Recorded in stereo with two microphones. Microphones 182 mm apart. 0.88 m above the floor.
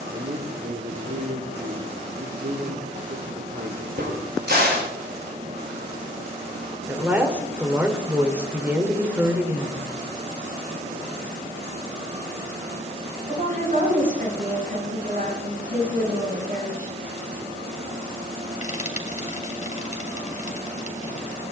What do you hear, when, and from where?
0.1 s a man speaking: 50° right (ahead or behind), 2.5 m
4.0 s a crack: 60° right (ahead or behind), 4.5 m
6.9 s a woman speaking: 10° right (ahead or behind), 2.5 m
13.3 s a woman speaking: 45° right (ahead or behind), 8.5 m
18.6 s frying: 40° left (ahead or behind), 2.5 m